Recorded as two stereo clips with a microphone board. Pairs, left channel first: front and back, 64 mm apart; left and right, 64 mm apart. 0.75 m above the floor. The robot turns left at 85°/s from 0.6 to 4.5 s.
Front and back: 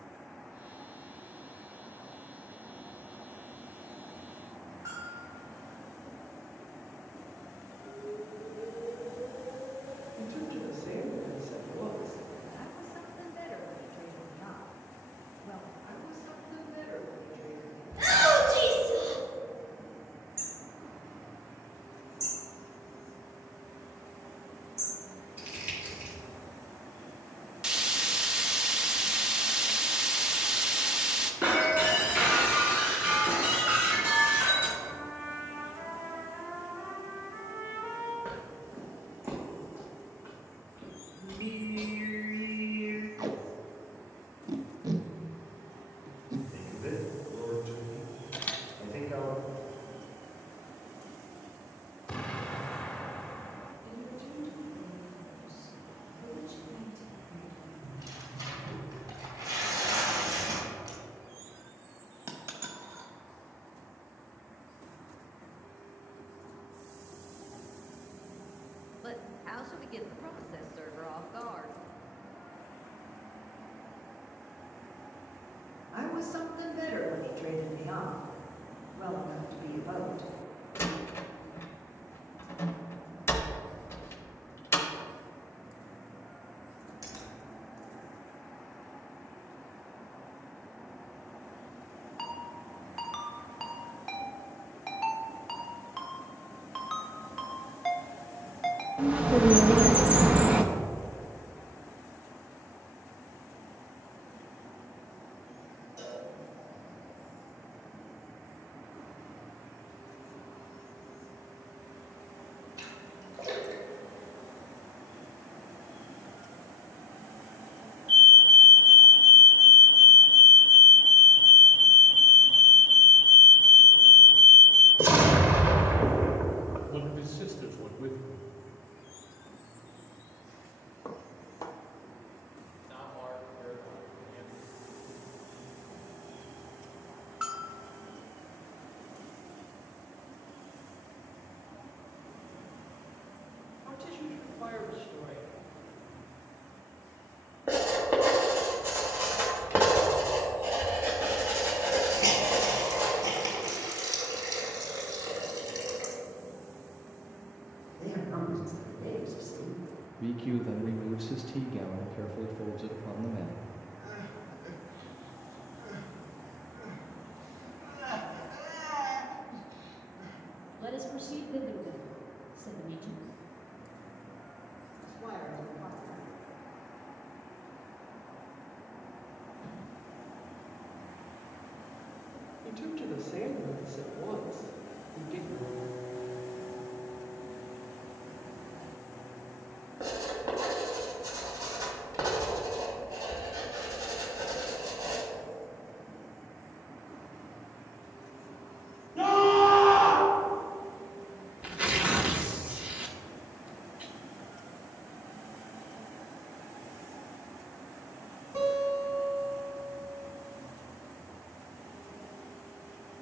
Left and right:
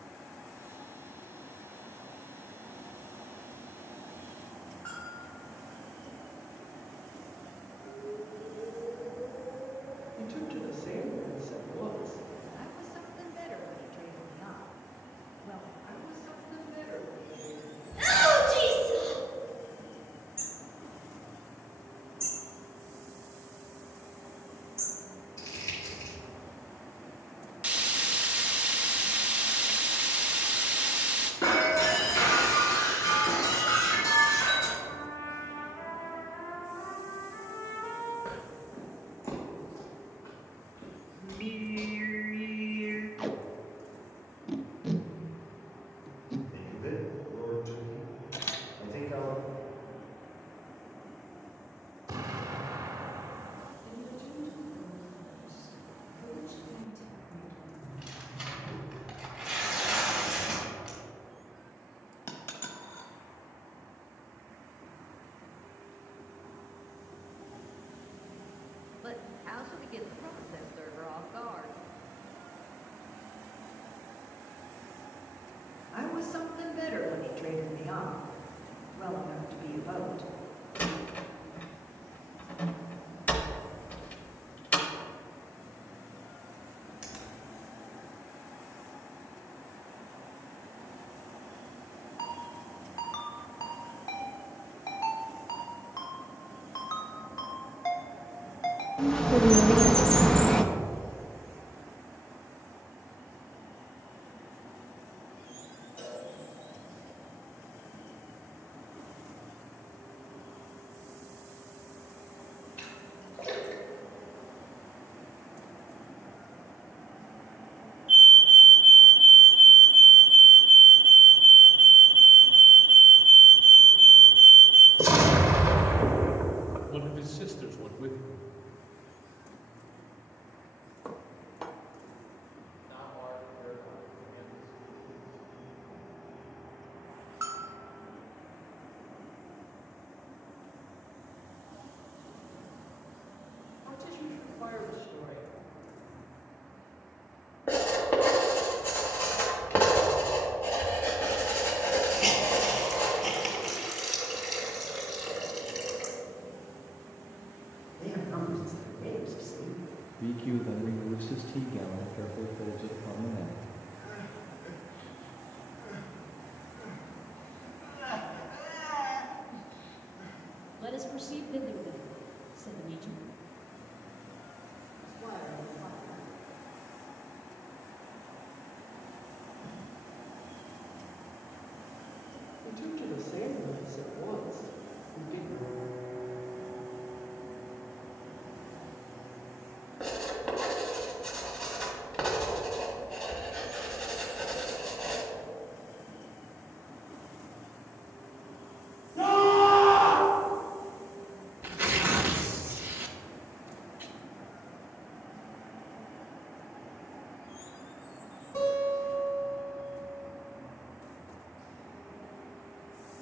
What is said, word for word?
He took to the sailor and said, "Looks." Well, I was something better when he traded me off. Well, I was something better when he traded me off. Oh, Jesus! Think of it, Lord Turkey. I think I'll... In the gentle grave house, the witch planted great flowers. But how should we get the process server off guard? I was something better when he traded me off. Well enough to be a boat. One of his sisters went with him. Thou art where thy commandment is. More tissues required, Astoria. They have numbers instead of names, you see. B Q then removes his tea gown and carefully folds it upon the mat. Let us proceed thither, then, said the Major. Squire, I will follow you. He took to the sailor and said, "Looks, who get you?"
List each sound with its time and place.
4.8 s a bell: 160° left, 3 m
7.8 s an explosion: 130° left, 1.9 m
10.2 s a woman speaking: 165° left, 2 m
12.6 s a woman speaking: 25° left, 1.0 m
15.8 s a woman speaking: 160° left, 2.5 m
17.9 s a shout: 175° left, 1.7 m
20.4 s hammering: 170° left, 3 m
25.4 s crumpling: 120° left, 1.9 m
27.6 s frying: 120° right, 0.7 m
31.4 s breaking glass: 115° left, 2.5 m
34.8 s a trumpet: 120° left, 1.4 m
38.2 s footsteps: 130° left, 3 m; by 41.9 s 140° left, 4.5 m
41.2 s singing: straight behind, 0.9 m
43.2 s tape being pulled: 175° right, 0.6 m
46.5 s a man speaking: 125° left, 3 m
48.3 s a camera shutter: 65° left, 1.1 m
52.1 s an explosion: 75° right, 0.7 m
53.8 s a woman speaking: 135° left, 1.4 m
57.8 s tearing paper: 170° right, 2.5 m
62.3 s a dropped coin: 140° left, 0.9 m
69.0 s a woman speaking: 95° right, 0.5 m
75.9 s a woman speaking: 160° left, 1.8 m
80.8 s a door slam: 35° left, 0.7 m
87.0 s a finger snap: 165° right, 2.5 m
92.2 s a ringtone: 85° left, 1.0 m
99.0 s a bird: 155° left, 0.5 m
106.0 s a cowbell: 160° left, 1.9 m
112.8 s a splash: 155° left, 2.0 m
118.1 s a fire alarm: 120° right, 1.9 m
125.0 s an explosion: 125° right, 0.8 m
126.9 s a man speaking: straight behind, 1.2 m
131.1 s dishes clattering: 10° left, 0.5 m
132.9 s a man speaking: 95° left, 2 m
137.4 s a bell: 105° right, 0.5 m
143.8 s a woman speaking: 105° left, 2 m
147.7 s writing: 135° left, 1.6 m
152.1 s a hiss: 175° right, 1.7 m
158.0 s a man speaking: 170° left, 3 m
160.2 s a man speaking: 100° left, 0.5 m
164.0 s crying: 150° left, 0.9 m
170.8 s a woman speaking: 165° right, 1.1 m
175.0 s a man speaking: 115° left, 2.5 m
179.6 s a whoosh: 100° left, 1.6 m
182.6 s a woman speaking: 100° left, 1.7 m
185.5 s a piano: 130° left, 1.4 m
190.0 s writing: 175° left, 1.7 m
199.2 s a scream: 120° left, 3 m
201.6 s tearing paper: 125° right, 0.7 m
208.5 s a guitar: 135° left, 2 m